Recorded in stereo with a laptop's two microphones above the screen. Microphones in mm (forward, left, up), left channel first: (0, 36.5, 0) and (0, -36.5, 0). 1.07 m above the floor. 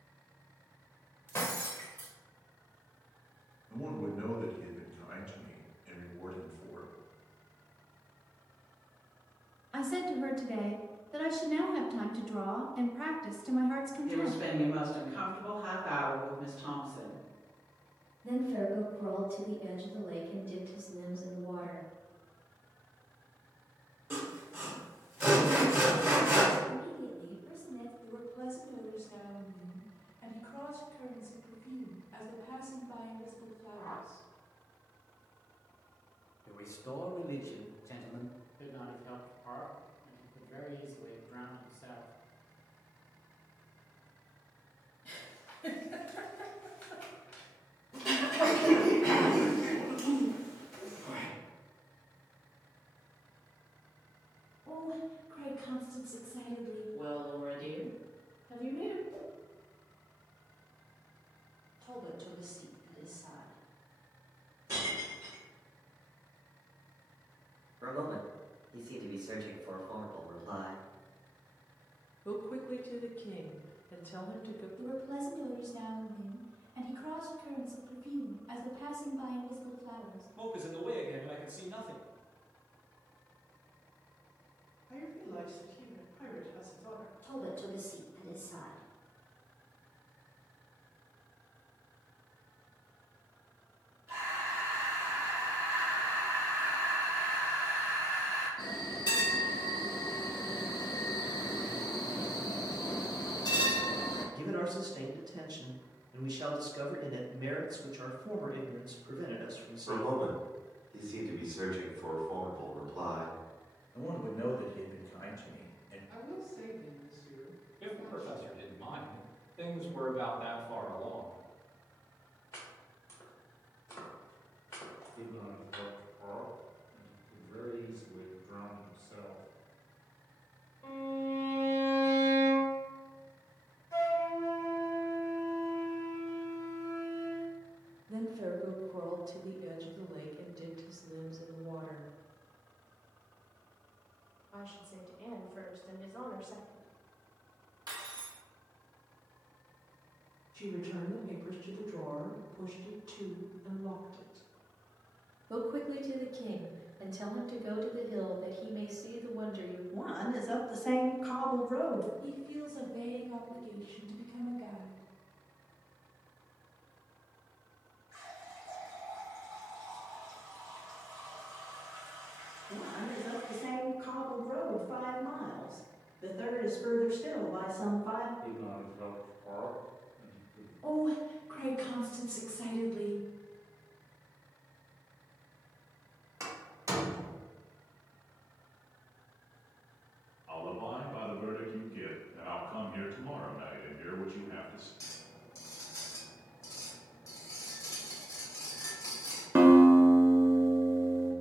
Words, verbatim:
No one would know that he had been kind to me and reward him for it. I said to her today that I should now have time to draw and practice to my heart's content. You were spending a most uncomfortable half hour with Miss Thompson. Then Fergal crawled to the edge of the lake and dipped his limbs in the water. Immediately, Personette there were pleasant odors around him, and he crossed currents of perfume as though passing by invisible flowers. To restore religion, gentlemen, could not have helped Park, and he could very easily have drowned himself. Oh, cried Constance excitedly. Well, Laura dear, have you made it? Talbot took a seat at his side. For a moment, he seemed to be searching for a formal reply. Go quickly to the king and tell him to go. There were pleasant odors now in him, and he crossed currents of perfume as though passing by invisible flowers. Smoke is in the way again, and I can see nothing. I realized that he and a pirate has a daughter. Talbot took a seat at his side. Give it our sustained attention, and we shall discover in it merits which our former ignorance prevented us from seeing. For a moment, he seemed to be searching for a formidable reply. No one would know that he had been kind to me. And I will say, then, monsieur, if the professor didn't mind, things were about that far along. He could not have helped Carl, and he could very easily drown himself. Then Fergal crawled to the edge of the lake and dipped his limbs in the water. I should say to Anne first and his honor second. She returned the papers to the drawer, pushed it to, and locked it. Go quickly to the king, and tell him to go to the hill that he may see the wonder you... One is up the same cobbled road. He feels a vague obligation to become a guide. One is up the same cobbled road five miles. The third is further still by some five... He not have helped Park. Oh, cried Constance excitedly. I'll abide by the verdict you give, and I'll come here tomorrow night and hear what you have to say.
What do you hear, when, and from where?
1.3 s breaking glass: 30° left (ahead or behind), 1.1 m
3.7 s a man speaking: 15° right (ahead or behind), 1.0 m
9.7 s a woman speaking: 5° right (ahead or behind), 0.8 m
14.1 s a woman speaking: 10° right (ahead or behind), 1.7 m
18.2 s a woman speaking: 25° right (ahead or behind), 1.3 m
24.1 s sawing: 30° right (ahead or behind), 1.3 m
26.7 s a woman speaking: 35° right (ahead or behind), 1.2 m
28.0 s a woman speaking: 35° left (ahead or behind), 0.9 m
33.8 s a whoosh: 50° left (ahead or behind), 0.7 m
36.5 s a man speaking: 45° left (ahead or behind), 0.6 m
38.6 s a man speaking: 35° left (ahead or behind), 0.7 m
45.0 s a giggle: 20° left (ahead or behind), 0.9 m
47.9 s throat clearing: centre (ahead or behind), 1.2 m
54.6 s a woman speaking: 5° left (ahead or behind), 1.6 m
56.9 s a woman speaking: 5° right (ahead or behind), 2.0 m
59.1 s a whoosh: 50° right (ahead or behind), 1.4 m
61.8 s a woman speaking: 80° right, 1.2 m
64.7 s breaking glass: 55° right (ahead or behind), 1.8 m
67.8 s a man speaking: 70° right (ahead or behind), 1.0 m
72.2 s a woman speaking: 25° left (ahead or behind), 0.5 m
74.8 s a woman speaking: 80° right, 1.6 m
80.4 s a man speaking: 20° right (ahead or behind), 1.1 m
84.9 s a woman speaking: 15° left (ahead or behind), 1.2 m
87.2 s a woman speaking: 25° left (ahead or behind), 0.9 m
94.1 s breathing: 35° right (ahead or behind), 1.0 m
98.6 s a bell: 70° left (ahead or behind), 0.6 m
104.3 s a man speaking: 70° right (ahead or behind), 0.7 m
109.9 s a man speaking: 80° right, 1.3 m
113.9 s a man speaking: 55° left (ahead or behind), 1.1 m
116.1 s a woman speaking: 5° right (ahead or behind), 2.0 m
117.8 s a man speaking: 20° right (ahead or behind), 1.9 m
122.5 s chopping: 35° left (ahead or behind), 1.0 m
125.2 s a man speaking: 70° right (ahead or behind), 1.7 m
130.8 s a violin: 30° left (ahead or behind), 1.1 m
133.9 s a flute: 50° left (ahead or behind), 0.7 m
138.1 s a woman speaking: 60° right (ahead or behind), 0.6 m
144.5 s a woman speaking: 10° right (ahead or behind), 1.0 m
147.9 s cutlery clinking: 75° right (ahead or behind), 1.0 m
150.5 s a woman speaking: 70° right (ahead or behind), 1.8 m
155.5 s a woman speaking: 55° right (ahead or behind), 0.9 m
159.9 s a woman speaking: 5° left (ahead or behind), 1.0 m
162.2 s a woman speaking: 70° right (ahead or behind), 0.9 m
168.1 s a running tap: 80° right, 1.6 m
172.7 s a woman speaking: 40° right (ahead or behind), 1.4 m
178.4 s a man speaking: 5° right (ahead or behind), 0.9 m
180.8 s a woman speaking: 15° left (ahead or behind), 0.9 m
186.4 s a door slam: 45° right (ahead or behind), 0.6 m
190.5 s a man speaking: 25° right (ahead or behind), 1.3 m
195.0 s a clink: 40° left (ahead or behind), 1.0 m
199.6 s a guitar: 30° right (ahead or behind), 0.6 m